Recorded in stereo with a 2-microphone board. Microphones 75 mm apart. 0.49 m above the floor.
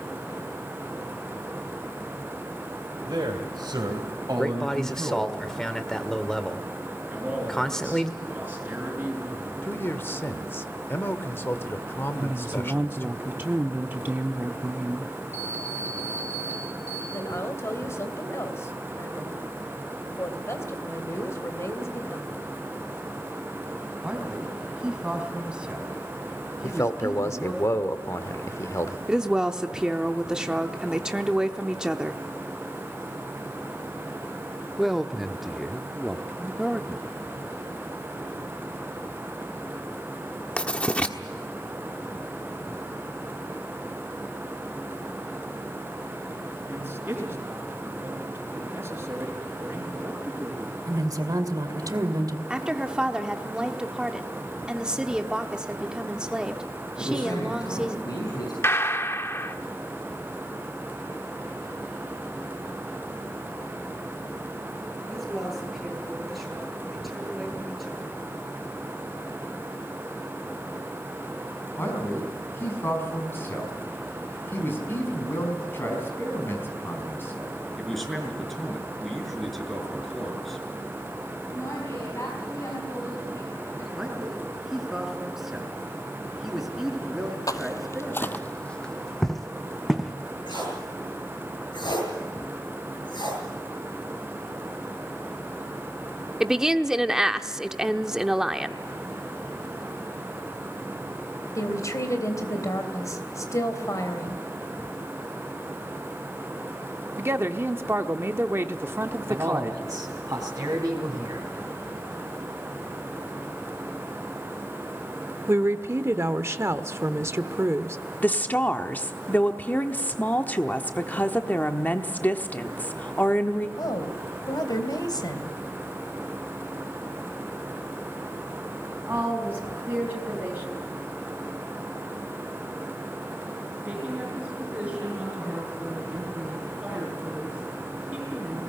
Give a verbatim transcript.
There, sir. Great bodies of salt are found at that low level. Constantly. Two years since, M O consulted a prominent specialist. Returned into Danbury. Then I'll tell you something else. For the best of my news remains to come. Finally, he thought for himself. He felt there was a woe upon him if he held it. It is well, said Piero with a shrug, and they turned away from each other. Well then, dear, walk in the garden. And then Sir Lancelot returned unto... After her father had from life departed, and the city of Bacchus had become enslaved, she in long season... Finally, he thought for himself. He was even willing to try experiments upon himself. If we swam with the tonic, we usually took off our clothes. Finally, he thought for himself. He was even willing to try experiments. It begins in an ass, it ends in a lion. They retreated into the darkness, still firing. Together, he and Spargo made their way to the front of the cottage. Posterity will hear. We repeated our shouts for Mister Prues. The stars, though appearing small to us because of their immense distance, are in re- Oh, Brother Mason. All was clear to relation. Taking up his position on the hearth of the fireplace, he commenced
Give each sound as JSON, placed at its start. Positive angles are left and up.
{"t": 3.0, "sound": "a man speaking", "side_deg": -60, "distance_m": 2.5}
{"t": 4.4, "sound": "a man speaking", "side_deg": 5, "distance_m": 1.4}
{"t": 7.1, "sound": "a man speaking", "side_deg": -25, "distance_m": 8.0}
{"t": 9.6, "sound": "a man speaking", "side_deg": 30, "distance_m": 1.2}
{"t": 12.2, "sound": "a woman speaking", "side_deg": -25, "distance_m": 0.8}
{"t": 15.3, "sound": "an alarm clock", "side_deg": -25, "distance_m": 2.0}
{"t": 17.1, "sound": "a woman speaking", "side_deg": 40, "distance_m": 2.5}
{"t": 24.0, "sound": "a man speaking", "side_deg": -10, "distance_m": 3.5}
{"t": 26.6, "sound": "a man speaking", "side_deg": 40, "distance_m": 1.2}
{"t": 29.1, "sound": "a woman speaking", "side_deg": -10, "distance_m": 0.8}
{"t": 34.8, "sound": "a man speaking", "side_deg": 0, "distance_m": 0.7}
{"t": 40.6, "sound": "writing", "side_deg": 15, "distance_m": 1.3}
{"t": 46.7, "sound": "a man speaking", "side_deg": -25, "distance_m": 6.0}
{"t": 50.9, "sound": "a woman speaking", "side_deg": -55, "distance_m": 2.0}
{"t": 52.5, "sound": "a woman speaking", "side_deg": -10, "distance_m": 1.3}
{"t": 57.0, "sound": "a man speaking", "side_deg": 60, "distance_m": 6.5}
{"t": 58.6, "sound": "a gunshot", "side_deg": 35, "distance_m": 0.9}
{"t": 65.1, "sound": "a woman speaking", "side_deg": 0, "distance_m": 10.0}
{"t": 71.8, "sound": "a man speaking", "side_deg": 30, "distance_m": 5.0}
{"t": 77.8, "sound": "a man speaking", "side_deg": 0, "distance_m": 6.0}
{"t": 81.5, "sound": "a woman speaking", "side_deg": 40, "distance_m": 4.5}
{"t": 84.0, "sound": "a man speaking", "side_deg": -5, "distance_m": 5.0}
{"t": 87.5, "sound": "footsteps", "side_deg": 50, "distance_m": 0.7}
{"t": 90.5, "sound": "tape being pulled", "side_deg": 80, "distance_m": 8.0}
{"t": 96.4, "sound": "a woman speaking", "side_deg": -5, "distance_m": 0.9}
{"t": 101.5, "sound": "a woman speaking", "side_deg": 45, "distance_m": 3.0}
{"t": 107.2, "sound": "a man speaking", "side_deg": -30, "distance_m": 0.8}
{"t": 109.3, "sound": "a man speaking", "side_deg": -45, "distance_m": 3.5}
{"t": 115.5, "sound": "a woman speaking", "side_deg": -35, "distance_m": 1.0}
{"t": 118.2, "sound": "a woman speaking", "side_deg": 25, "distance_m": 1.0}
{"t": 123.8, "sound": "a woman speaking", "side_deg": 65, "distance_m": 2.5}
{"t": 129.1, "sound": "a woman speaking", "side_deg": -25, "distance_m": 4.5}
{"t": 133.8, "sound": "a woman speaking", "side_deg": -20, "distance_m": 6.5}